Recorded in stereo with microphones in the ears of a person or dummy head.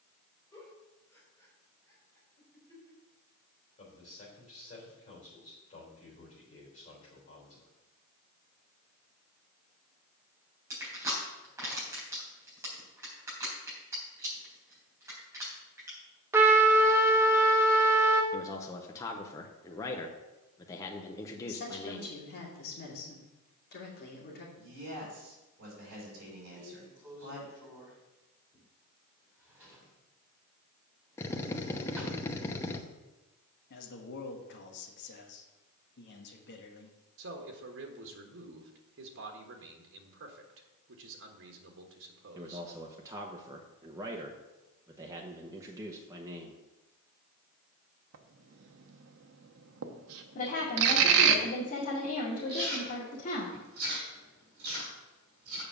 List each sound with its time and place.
0.5 s a giggle: 10° left (ahead or behind), 4 m
3.8 s a man speaking: 35° left (ahead or behind), 3.5 m
10.7 s crushing: 20° right (ahead or behind), 4 m
16.3 s a trumpet: 10° right (ahead or behind), 0.9 m
18.3 s a man speaking: 20° left (ahead or behind), 0.7 m
21.5 s a woman speaking: 50° left (ahead or behind), 2.5 m
24.6 s a man speaking: 60° right (ahead or behind), 4.5 m
26.5 s a drawer: 15° right (ahead or behind), 5.5 m
31.2 s a drill: 20° left (ahead or behind), 0.8 m
33.7 s a man speaking: 60° left (ahead or behind), 1.5 m
37.2 s a man speaking: 70° right (ahead or behind), 1.4 m
42.4 s a man speaking: 15° right (ahead or behind), 0.8 m
48.1 s writing: 70° right (ahead or behind), 0.8 m
50.4 s a woman speaking: 40° left (ahead or behind), 2 m
52.5 s chewing: 50° right (ahead or behind), 4 m